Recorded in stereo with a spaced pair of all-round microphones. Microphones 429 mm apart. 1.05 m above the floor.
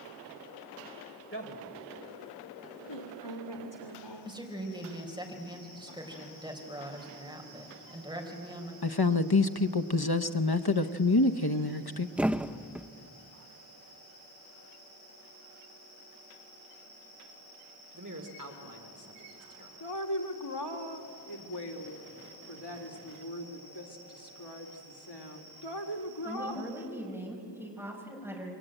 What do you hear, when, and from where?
1.3 s a man speaking: 30° left (ahead or behind), 4 m
2.9 s a woman speaking: 80° left, 2.5 m
4.2 s a woman speaking: 10° right (ahead or behind), 4 m
8.8 s a woman speaking: 60° left (ahead or behind), 0.8 m
12.2 s a thud: 5° right (ahead or behind), 0.6 m
17.9 s a man speaking: 45° right (ahead or behind), 2.5 m
19.8 s a woman speaking: 70° left (ahead or behind), 2.5 m
26.2 s a woman speaking: 5° right (ahead or behind), 6 m